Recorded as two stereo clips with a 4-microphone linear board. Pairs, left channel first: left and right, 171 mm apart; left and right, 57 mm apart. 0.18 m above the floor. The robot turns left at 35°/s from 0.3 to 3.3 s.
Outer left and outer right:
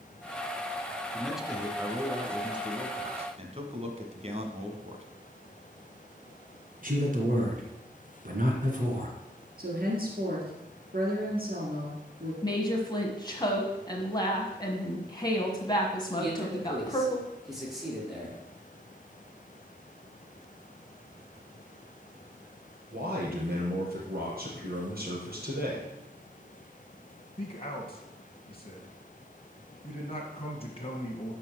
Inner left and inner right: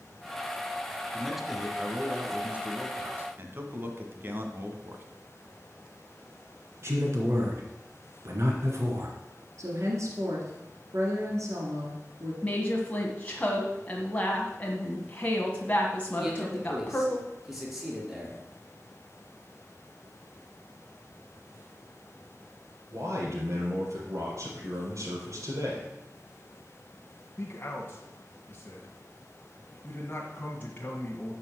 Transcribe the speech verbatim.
The next day, I rode out with Mister Wilcox and took a look at the gallant Oakport. She got the word, but not before. So henceforth, Brother Anselmo would... Major Flint choked and laughed and inhaled tobacco smoke. He took the police. Purple. He succeeded there. Why do metamorphic rocks appear on the surface today? Speak out, he said. You did not come to tell me, old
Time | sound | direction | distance
1.1 | a man speaking | 5° left | 1.6 m
6.8 | a man speaking | 50° right (ahead or behind) | 3 m
9.6 | a woman speaking | 55° right (ahead or behind) | 2.5 m
12.4 | a woman speaking | 25° left (ahead or behind) | 1.3 m
16.2 | a man speaking | centre (ahead or behind) | 4 m
22.9 | a man speaking | 60° right (ahead or behind) | 4 m
27.4 | a man speaking | 35° left (ahead or behind) | 1.4 m